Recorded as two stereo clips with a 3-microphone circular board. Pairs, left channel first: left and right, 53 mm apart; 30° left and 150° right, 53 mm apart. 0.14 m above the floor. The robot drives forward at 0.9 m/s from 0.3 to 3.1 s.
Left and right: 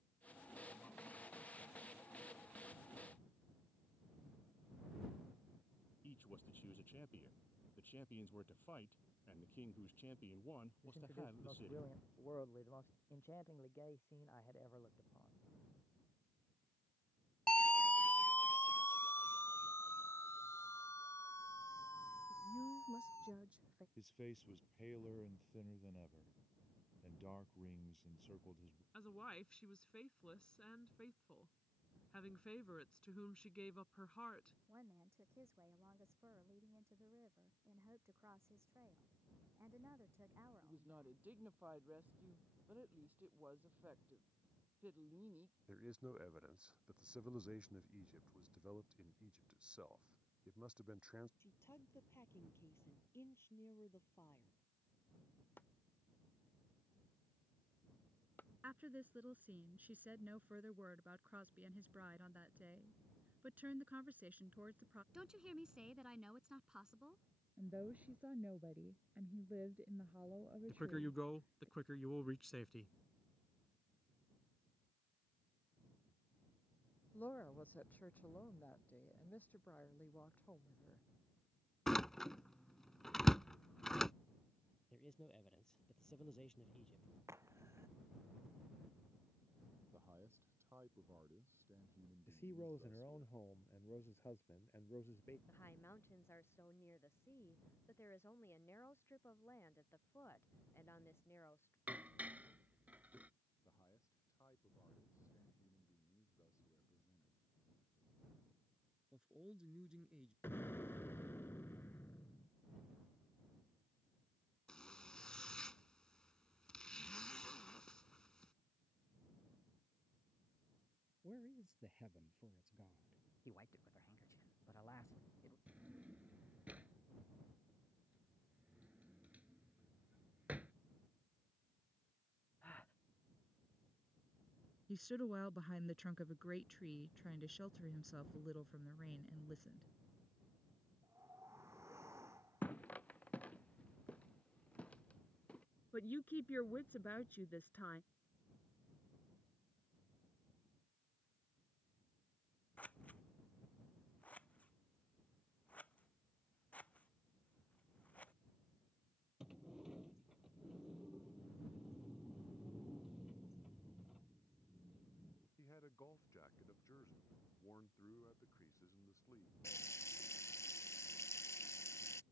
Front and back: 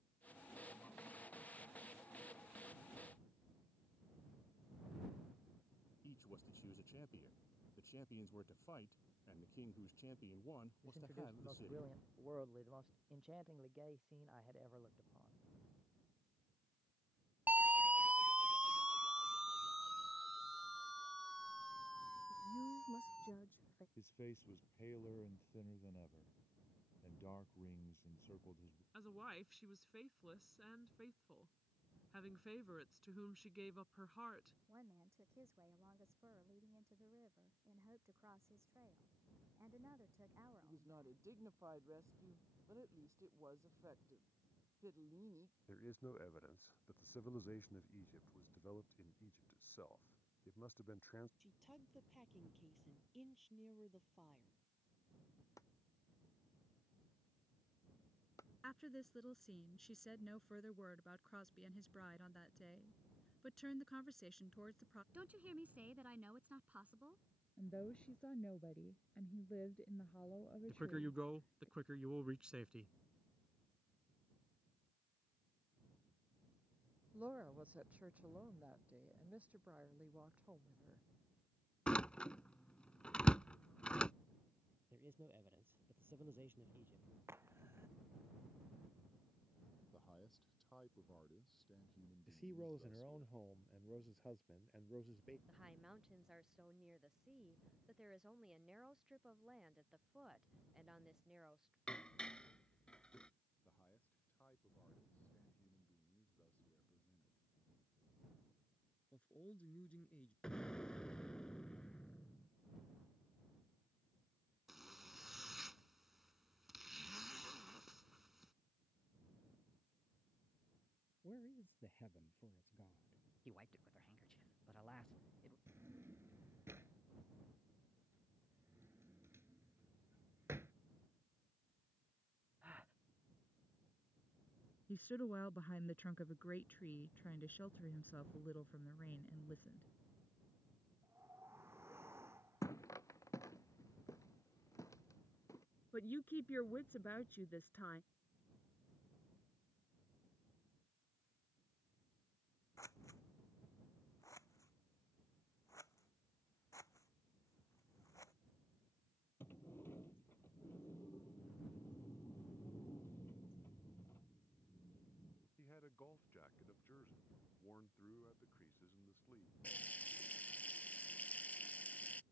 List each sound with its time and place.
6.0 s a man speaking: 40° left
10.8 s a man speaking: 130° left
17.5 s a siren: 160° left; by 23.3 s 110° left
22.3 s a woman speaking: 20° right
24.0 s a man speaking: 5° left
28.9 s a woman speaking: 125° left
34.7 s a woman speaking: 120° right
40.6 s a woman speaking: 145° right
45.7 s a man speaking: 20° right
51.4 s a woman speaking: 120° left
55.6 s chopping: 35° left
58.6 s a woman speaking: 55° right
65.1 s a woman speaking: 145° right
67.6 s a woman speaking: 35° right
70.7 s a man speaking: 170° left
77.1 s a woman speaking: 150° left
81.9 s a door slam: 25° left
84.9 s a man speaking: 170° left
87.3 s a crack: 115° right
89.9 s a man speaking: 55° right
92.3 s a man speaking: 115° left
95.5 s a woman speaking: 130° left
101.9 s dishes clattering: 40° right
103.6 s a man speaking: 90° left
109.1 s a man speaking: 25° right
110.4 s an explosion: 100° left
114.7 s a zipper: 135° left
121.2 s a man speaking: 15° right
123.5 s a man speaking: 110° left
125.7 s a drawer: 145° right
132.6 s a gasp: 150° left
134.9 s a woman speaking: 5° left
141.0 s a whoosh: 115° right
142.6 s footsteps: 35° left; by 145.7 s 25° left
145.9 s a woman speaking: 55° left
152.8 s scissors: 30° left
159.4 s a sliding door: 10° right
165.6 s a man speaking: 75° left
169.6 s a running tap: 85° left